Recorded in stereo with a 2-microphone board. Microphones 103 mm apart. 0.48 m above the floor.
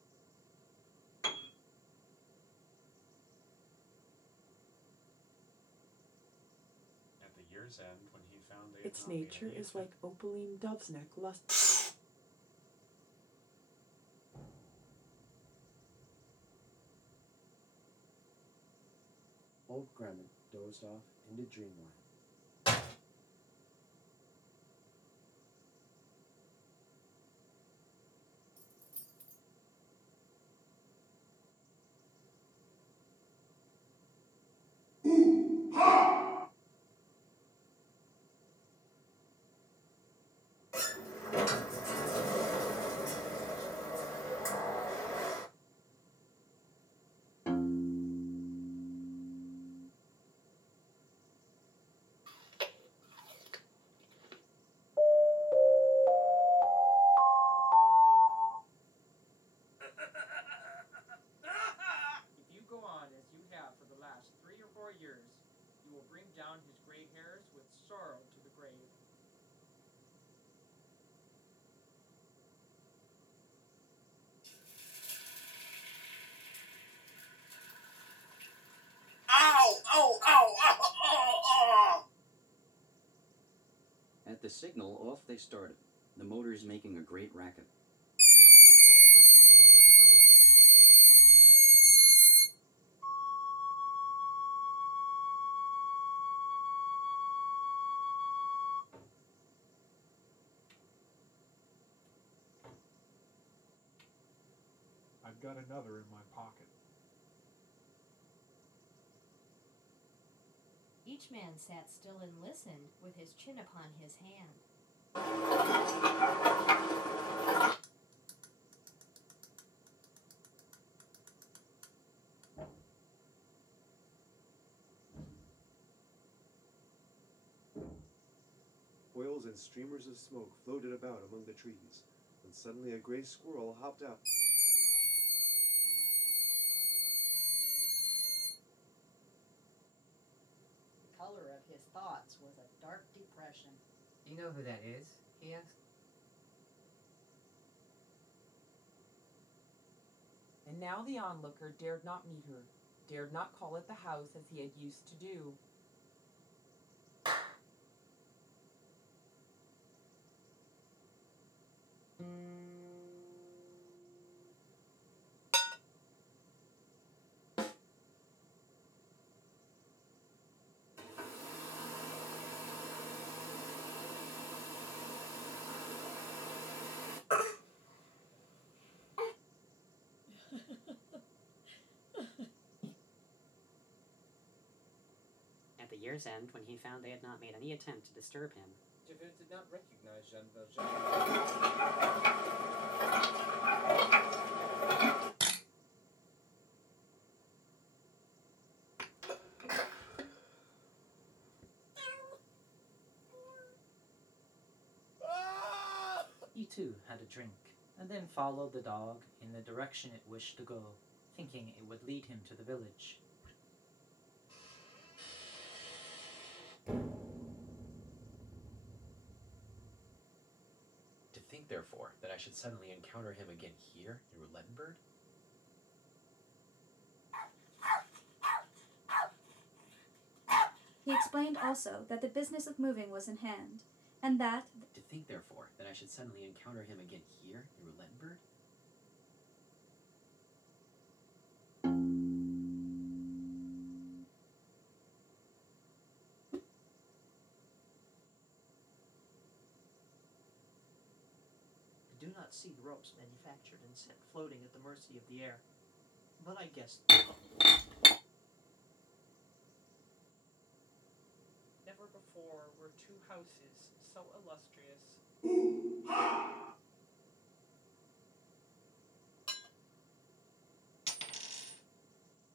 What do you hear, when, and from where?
1.2 s a piano: 35° left (ahead or behind), 1.5 m
7.2 s a man speaking: 60° left (ahead or behind), 1.7 m
8.8 s a woman speaking: 20° right (ahead or behind), 0.7 m
11.5 s breathing: 10° left (ahead or behind), 1.0 m
14.3 s an explosion: 35° left (ahead or behind), 1.7 m
19.7 s a man speaking: 20° left (ahead or behind), 1.2 m
22.7 s a door slam: 55° left (ahead or behind), 1.6 m
28.6 s keys jangling: 15° right (ahead or behind), 0.9 m
35.0 s a shout: 25° right (ahead or behind), 1.4 m
40.7 s a sliding door: 25° left (ahead or behind), 0.9 m
47.5 s a piano: 20° left (ahead or behind), 1.3 m
52.3 s chewing: 55° right (ahead or behind), 0.6 m
55.0 s an alarm: centre (ahead or behind), 2.0 m
59.8 s laughter: 20° left (ahead or behind), 1.0 m
62.4 s a woman speaking: 60° left (ahead or behind), 1.7 m
74.4 s frying: 70° left (ahead or behind), 1.6 m
79.3 s a shout: 20° left (ahead or behind), 0.9 m
84.2 s a man speaking: 25° right (ahead or behind), 0.7 m
88.2 s a scream: 25° right (ahead or behind), 0.7 m
93.0 s a flute: 15° left (ahead or behind), 0.8 m
98.9 s a cupboard door: 10° left (ahead or behind), 1.8 m
105.2 s a man speaking: 40° left (ahead or behind), 1.2 m
111.0 s a woman speaking: 65° left (ahead or behind), 1.8 m
115.2 s dishes clattering: 45° left (ahead or behind), 0.8 m
117.8 s cutlery clinking: 55° right (ahead or behind), 0.7 m
122.6 s a thud: 60° left (ahead or behind), 1.0 m
129.1 s a man speaking: 25° right (ahead or behind), 0.8 m
134.2 s a scream: 40° right (ahead or behind), 1.3 m
141.0 s a woman speaking: 50° left (ahead or behind), 1.9 m
144.2 s a man speaking: 40° left (ahead or behind), 1.7 m
150.7 s a woman speaking: 35° left (ahead or behind), 1.0 m
157.2 s a clap: 50° right (ahead or behind), 0.9 m
162.2 s a guitar: centre (ahead or behind), 1.7 m
165.5 s dishes clattering: 25° right (ahead or behind), 0.5 m
167.6 s a snare drum: 55° left (ahead or behind), 1.2 m
171.0 s a hair dryer: 25° right (ahead or behind), 1.1 m
177.3 s a baby crying: 75° left (ahead or behind), 0.7 m
180.3 s a giggle: 80° left, 1.1 m
182.8 s footsteps: 50° left (ahead or behind), 0.7 m
185.8 s a man speaking: 15° left (ahead or behind), 0.7 m
189.1 s a man speaking: centre (ahead or behind), 1.1 m
190.8 s dishes clattering: 55° left (ahead or behind), 1.4 m
195.4 s a camera shutter: 55° right (ahead or behind), 0.9 m
199.0 s a sneeze: 25° right (ahead or behind), 0.9 m
201.9 s a cat meowing: 60° right (ahead or behind), 0.9 m
205.2 s crying: 35° left (ahead or behind), 1.6 m
206.6 s a man speaking: 20° right (ahead or behind), 1.1 m
213.4 s a squeak: 60° left (ahead or behind), 1.5 m
216.9 s an explosion: 5° right (ahead or behind), 1.1 m
221.3 s a man speaking: 10° left (ahead or behind), 1.5 m
227.3 s a dog barking: 80° left, 1.7 m
231.1 s a woman speaking: 25° right (ahead or behind), 0.8 m
234.9 s a man speaking: 25° left (ahead or behind), 1.2 m
241.8 s a piano: 30° right (ahead or behind), 0.6 m
246.5 s a whoosh: 25° right (ahead or behind), 0.5 m
252.1 s a man speaking: 50° left (ahead or behind), 1.9 m
257.1 s breaking glass: 60° left (ahead or behind), 1.2 m
261.9 s a woman speaking: 10° left (ahead or behind), 1.6 m
265.4 s a shout: 15° left (ahead or behind), 1.1 m
269.5 s dishes clattering: 55° left (ahead or behind), 1.1 m
271.1 s a dropped coin: 80° left, 1.8 m